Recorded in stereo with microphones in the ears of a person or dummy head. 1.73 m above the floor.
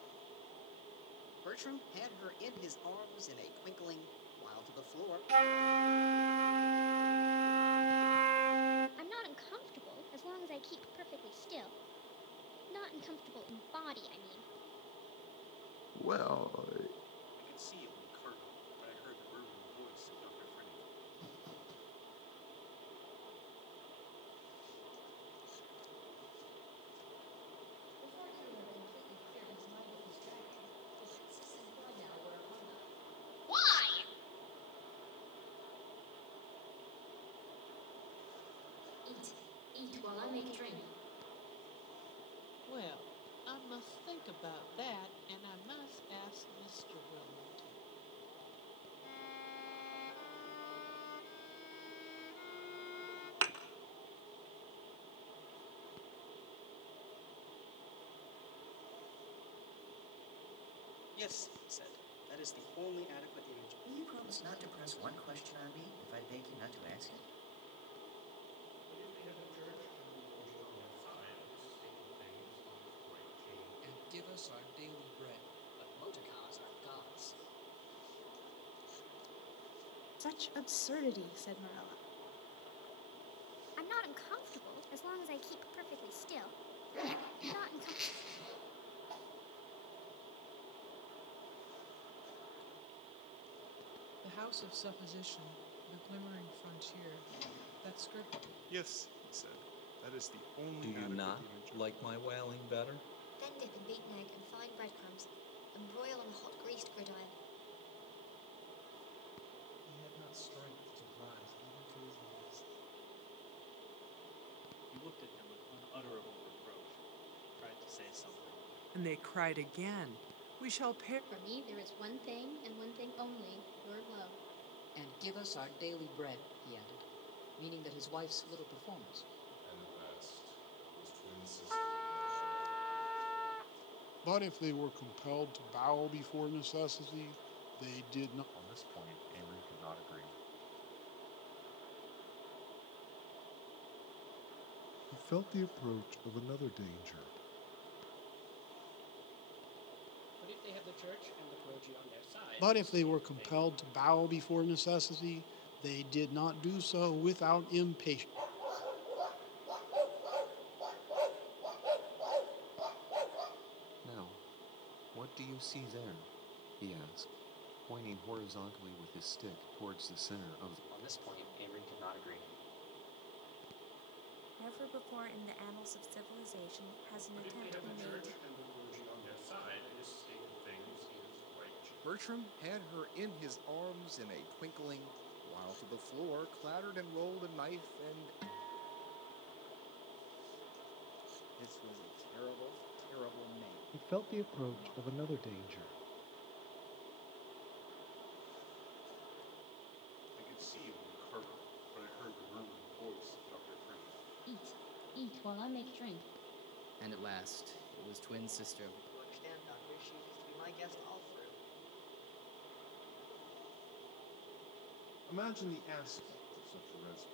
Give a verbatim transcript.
Bertram had her in his arms in a twinkling, while to the floor. I'm not uncomfortable as long as I keep perfectly still. Not uncomfortable in body, I mean. Well... I could see it when Cardinal, but I heard the murmuring voice of Doctor Freddie. Before you were completely clear, his mind was distracted. The senses and blood now were upon us. Why? Eat. Eat while I make a drink. Well, I must think about that, and I must ask Mister Willington. Yes, he said. That is the only adequate image. Will you promise not to press one question on me if I beg you not to ask it? Give us our daily bread. But motor cars are gods. Such absurdity, said Marilla. I'm not uncomfortable as long as I keep perfectly still. Not uncomfortable. The House of Supposition, the glimmering frontier. That script. Yes, he said. That is the only. Do you not image. Like my whaling better? Then dip in beaten egg and fine breadcrumbs, and broil on a hot greased gridiron. He had not strength to rise even to his knees. He looked at him with unutterable reproach, tried to say something. And they cried again, "We shall perish." For me, there is one thing, and one thing only, your love. And give us our daily bread, he added, meaning that his wife's little performance. And at last, his twin sister. But if they were compelled to bow before necessity, they did not. On this point, Amory could not agree. He felt the approach of another danger. But if they had the church and the clergy on their side... But if they were compelled to bow before necessity, they did not do so without impatience. What do you see there? He asked, pointing horizontally with his stick towards the center of the... On this point, Amory could not agree. Never before in the annals of civilization has an attempt been made to... And the clergy on their side, this state of things is quite cheap. Bertram had her in his arms in a twinkling, while to the floor clattered and rolled a knife and... This was a terrible, terrible name. He felt the approach of another danger. I could see it when Cardinal, but I heard the murmuring voice of Doctor Freddie. Eat, eat while I make drink. And at last, it was twin sister. You understand, Doctor, she is to be my guest all through. Imagine the aspect of such a residence.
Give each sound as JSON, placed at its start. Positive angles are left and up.
{"t": 1.4, "sound": "a man speaking", "side_deg": 85, "distance_m": 1.8}
{"t": 5.3, "sound": "a flute", "side_deg": -30, "distance_m": 0.6}
{"t": 9.0, "sound": "a woman speaking", "side_deg": 0, "distance_m": 0.6}
{"t": 15.9, "sound": "a man speaking", "side_deg": 80, "distance_m": 0.8}
{"t": 17.4, "sound": "a man speaking", "side_deg": 70, "distance_m": 3.0}
{"t": 21.1, "sound": "crumpling", "side_deg": -25, "distance_m": 3.5}
{"t": 28.0, "sound": "a woman speaking", "side_deg": -60, "distance_m": 9.5}
{"t": 33.5, "sound": "a shout", "side_deg": 25, "distance_m": 4.5}
{"t": 39.0, "sound": "a woman speaking", "side_deg": -80, "distance_m": 7.5}
{"t": 42.7, "sound": "a woman speaking", "side_deg": 30, "distance_m": 2.0}
{"t": 49.0, "sound": "a violin", "side_deg": 60, "distance_m": 3.5}
{"t": 53.4, "sound": "a thud", "side_deg": -20, "distance_m": 1.4}
{"t": 61.2, "sound": "a man speaking", "side_deg": 55, "distance_m": 4.0}
{"t": 63.9, "sound": "a man speaking", "side_deg": -60, "distance_m": 3.5}
{"t": 68.9, "sound": "a man speaking", "side_deg": -80, "distance_m": 7.0}
{"t": 73.8, "sound": "a woman speaking", "side_deg": -55, "distance_m": 2.5}
{"t": 75.8, "sound": "a man speaking", "side_deg": 35, "distance_m": 6.0}
{"t": 80.2, "sound": "a woman speaking", "side_deg": 65, "distance_m": 1.4}
{"t": 83.8, "sound": "a woman speaking", "side_deg": 50, "distance_m": 0.8}
{"t": 86.9, "sound": "a zipper", "side_deg": 0, "distance_m": 10.0}
{"t": 89.1, "sound": "a whoosh", "side_deg": -55, "distance_m": 2.5}
{"t": 94.2, "sound": "a woman speaking", "side_deg": -70, "distance_m": 1.4}
{"t": 97.3, "sound": "a drawer", "side_deg": 40, "distance_m": 5.5}
{"t": 98.7, "sound": "a man speaking", "side_deg": -45, "distance_m": 0.6}
{"t": 100.8, "sound": "a man speaking", "side_deg": 45, "distance_m": 1.2}
{"t": 103.4, "sound": "a woman speaking", "side_deg": 85, "distance_m": 2.5}
{"t": 109.9, "sound": "a man speaking", "side_deg": -20, "distance_m": 6.0}
{"t": 114.9, "sound": "a man speaking", "side_deg": 0, "distance_m": 5.5}
{"t": 118.9, "sound": "a woman speaking", "side_deg": -60, "distance_m": 0.5}
{"t": 121.3, "sound": "a woman speaking", "side_deg": -50, "distance_m": 3.0}
{"t": 125.0, "sound": "a woman speaking", "side_deg": 20, "distance_m": 2.5}
{"t": 129.7, "sound": "a man speaking", "side_deg": -90, "distance_m": 7.0}
{"t": 131.7, "sound": "a trumpet", "side_deg": -5, "distance_m": 0.7}
{"t": 134.2, "sound": "a man speaking", "side_deg": 50, "distance_m": 0.5}
{"t": 138.5, "sound": "a man speaking", "side_deg": -10, "distance_m": 1.1}
{"t": 145.1, "sound": "a man speaking", "side_deg": 75, "distance_m": 0.5}
{"t": 150.4, "sound": "a man speaking", "side_deg": -30, "distance_m": 2.5}
{"t": 152.6, "sound": "a man speaking", "side_deg": 55, "distance_m": 0.6}
{"t": 158.3, "sound": "a dog barking", "side_deg": -20, "distance_m": 3.5}
{"t": 164.0, "sound": "a man speaking", "side_deg": -25, "distance_m": 0.9}
{"t": 170.9, "sound": "a man speaking", "side_deg": 20, "distance_m": 4.5}
{"t": 174.6, "sound": "a woman speaking", "side_deg": -60, "distance_m": 0.7}
{"t": 177.3, "sound": "a man speaking", "side_deg": -85, "distance_m": 9.5}
{"t": 182.0, "sound": "a man speaking", "side_deg": -55, "distance_m": 0.5}
{"t": 188.4, "sound": "a guitar", "side_deg": -25, "distance_m": 1.1}
{"t": 191.6, "sound": "a man speaking", "side_deg": 70, "distance_m": 0.9}
{"t": 193.9, "sound": "a man speaking", "side_deg": -10, "distance_m": 0.8}
{"t": 200.4, "sound": "a man speaking", "side_deg": -15, "distance_m": 6.5}
{"t": 204.5, "sound": "a woman speaking", "side_deg": 40, "distance_m": 1.6}
{"t": 207.0, "sound": "a man speaking", "side_deg": -55, "distance_m": 0.8}
{"t": 209.1, "sound": "a man speaking", "side_deg": 45, "distance_m": 5.0}
{"t": 215.3, "sound": "a man speaking", "side_deg": 50, "distance_m": 1.8}